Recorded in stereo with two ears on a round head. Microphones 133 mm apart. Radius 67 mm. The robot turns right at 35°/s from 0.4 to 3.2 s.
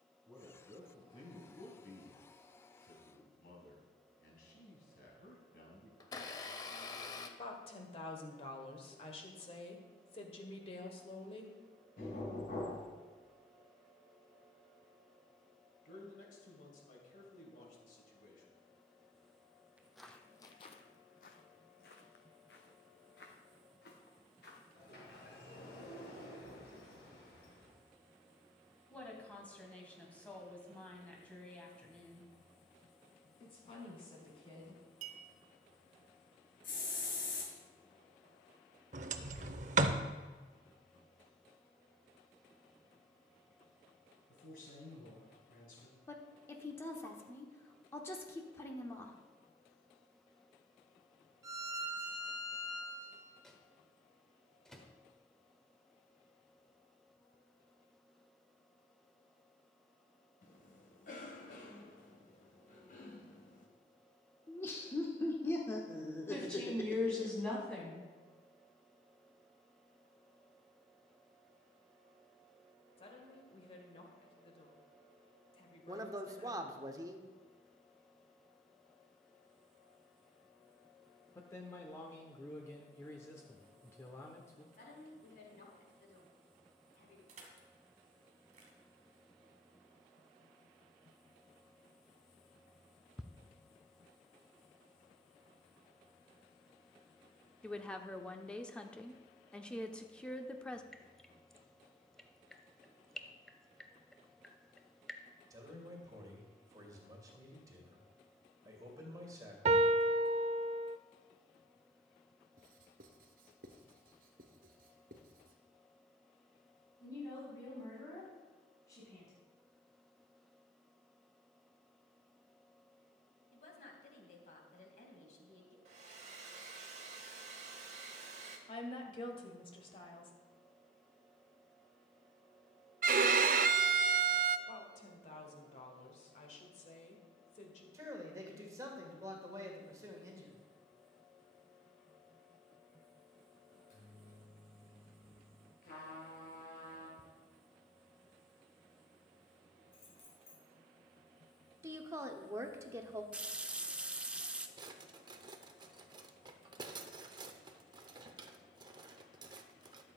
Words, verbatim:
What a dreadful thing it would be, said the mother, and she sat her down. About ten thousand dollars, I should say, said Jimmie Dale slowly. During the next two months, I carefully watched the situation. What a consternation of soul was mine that dreary afternoon. It's funny, said the kid. Before saying more, I answered. But if he does ask me, I'll just keep putting him off. Fifteen years is nothing. Suddenly, we heard a knock at the door. Tabby One of those swabs, was he? But then my longing grew again irresistible until on its way. Suddenly, we heard a knock at the door. Tabby He would have her one day's hunting, and she had secured the present. Tethering my pony for his much-needed dinner, I opened my sack. Then you know the real murderer? She panted. It was not fitting, they thought, that an enemy should be. I am not guilty, Mister Styles. About ten thousand dollars, I should say, said Jim. Surely they could do something to block the way of the pursuing engine. Do you call it work to get home?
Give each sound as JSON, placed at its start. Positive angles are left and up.
{"t": 0.3, "sound": "a man speaking", "azimuth_deg": 5, "distance_m": 3.5}
{"t": 6.0, "sound": "a blender", "side_deg": 25, "distance_m": 0.9}
{"t": 7.4, "sound": "a woman speaking", "side_deg": 40, "distance_m": 1.7}
{"t": 12.0, "sound": "knocking", "side_deg": 60, "distance_m": 4.5}
{"t": 15.8, "sound": "a man speaking", "side_deg": 55, "distance_m": 3.0}
{"t": 19.8, "sound": "footsteps", "side_deg": -10, "distance_m": 1.0}
{"t": 24.7, "sound": "a sliding door", "side_deg": 75, "distance_m": 5.0}
{"t": 28.9, "sound": "a woman speaking", "side_deg": 10, "distance_m": 2.5}
{"t": 33.4, "sound": "a woman speaking", "side_deg": 40, "distance_m": 4.5}
{"t": 35.0, "sound": "a clink", "side_deg": -50, "distance_m": 1.3}
{"t": 36.6, "sound": "a hiss", "side_deg": 60, "distance_m": 5.5}
{"t": 38.9, "sound": "a sliding door", "side_deg": -50, "distance_m": 0.7}
{"t": 44.3, "sound": "a man speaking", "side_deg": 60, "distance_m": 5.0}
{"t": 46.1, "sound": "a woman speaking", "side_deg": 15, "distance_m": 1.2}
{"t": 51.4, "sound": "a violin", "side_deg": -20, "distance_m": 1.5}
{"t": 53.4, "sound": "a microwave", "side_deg": 5, "distance_m": 1.2}
{"t": 60.4, "sound": "a cough", "side_deg": 60, "distance_m": 2.5}
{"t": 64.5, "sound": "laughter", "side_deg": 15, "distance_m": 1.1}
{"t": 66.3, "sound": "a woman speaking", "side_deg": 5, "distance_m": 4.5}
{"t": 73.0, "sound": "a woman speaking", "side_deg": 40, "distance_m": 2.0}
{"t": 75.9, "sound": "a man speaking", "side_deg": -25, "distance_m": 0.9}
{"t": 81.3, "sound": "a man speaking", "side_deg": 20, "distance_m": 0.9}
{"t": 84.7, "sound": "a woman speaking", "side_deg": 60, "distance_m": 4.5}
{"t": 87.3, "sound": "crushing", "side_deg": -50, "distance_m": 2.0}
{"t": 93.2, "sound": "ticking", "side_deg": -5, "distance_m": 0.5}
{"t": 97.6, "sound": "a woman speaking", "side_deg": 5, "distance_m": 0.7}
{"t": 100.9, "sound": "dripping", "side_deg": 0, "distance_m": 0.7}
{"t": 105.5, "sound": "a man speaking", "side_deg": -25, "distance_m": 2.5}
{"t": 109.7, "sound": "a piano", "side_deg": -45, "distance_m": 0.5}
{"t": 112.6, "sound": "writing", "side_deg": -65, "distance_m": 1.4}
{"t": 117.0, "sound": "a woman speaking", "side_deg": 20, "distance_m": 4.5}
{"t": 123.5, "sound": "a woman speaking", "side_deg": 55, "distance_m": 2.5}
{"t": 125.8, "sound": "a hair dryer", "side_deg": -50, "distance_m": 1.4}
{"t": 128.7, "sound": "a woman speaking", "side_deg": 35, "distance_m": 1.8}
{"t": 133.0, "sound": "a violin", "side_deg": -60, "distance_m": 0.6}
{"t": 134.7, "sound": "a woman speaking", "side_deg": 50, "distance_m": 2.0}
{"t": 137.9, "sound": "a man speaking", "side_deg": -20, "distance_m": 2.0}
{"t": 143.7, "sound": "a microwave", "side_deg": 60, "distance_m": 4.0}
{"t": 145.8, "sound": "a trumpet", "side_deg": 65, "distance_m": 4.0}
{"t": 147.2, "sound": "ticking", "side_deg": -50, "distance_m": 0.7}
{"t": 149.9, "sound": "keys jangling", "side_deg": 40, "distance_m": 3.5}
{"t": 151.8, "sound": "a woman speaking", "side_deg": -20, "distance_m": 0.8}
{"t": 153.3, "sound": "a running tap", "side_deg": -10, "distance_m": 0.6}
{"t": 154.8, "sound": "a drawer", "side_deg": -30, "distance_m": 0.7}